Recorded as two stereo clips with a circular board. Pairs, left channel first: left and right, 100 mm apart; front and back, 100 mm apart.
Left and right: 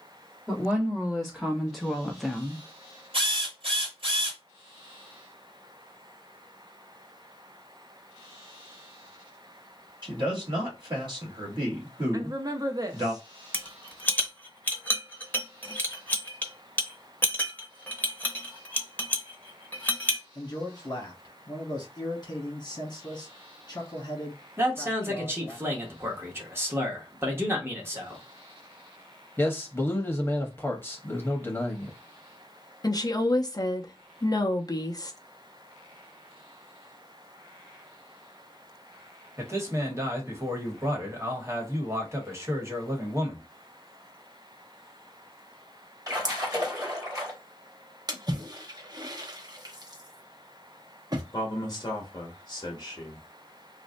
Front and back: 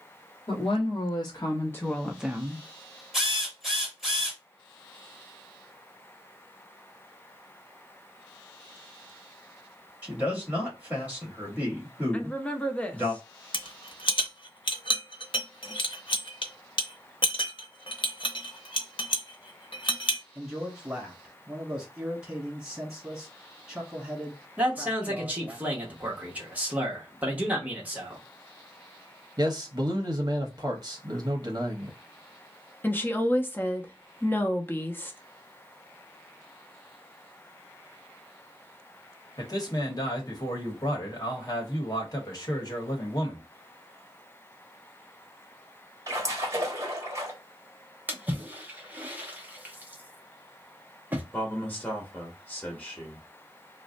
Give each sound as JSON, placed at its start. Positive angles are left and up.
{"t": 0.5, "sound": "a woman speaking", "azimuth_deg": 0, "distance_m": 1.0}
{"t": 3.1, "sound": "a drill", "azimuth_deg": -90, "distance_m": 1.4}
{"t": 10.0, "sound": "a man speaking", "azimuth_deg": -105, "distance_m": 1.4}
{"t": 12.1, "sound": "a woman speaking", "azimuth_deg": -70, "distance_m": 0.6}
{"t": 13.5, "sound": "a rattle", "azimuth_deg": 20, "distance_m": 0.7}
{"t": 20.4, "sound": "a man speaking", "azimuth_deg": 100, "distance_m": 1.5}
{"t": 24.6, "sound": "a man speaking", "azimuth_deg": -125, "distance_m": 1.2}
{"t": 29.4, "sound": "a man speaking", "azimuth_deg": 155, "distance_m": 0.8}
{"t": 32.8, "sound": "a woman speaking", "azimuth_deg": 60, "distance_m": 0.6}
{"t": 39.4, "sound": "a man speaking", "azimuth_deg": -35, "distance_m": 1.1}
{"t": 46.1, "sound": "a splash", "azimuth_deg": -130, "distance_m": 1.5}
{"t": 48.1, "sound": "a splash", "azimuth_deg": -115, "distance_m": 0.8}
{"t": 51.3, "sound": "a man speaking", "azimuth_deg": 65, "distance_m": 1.0}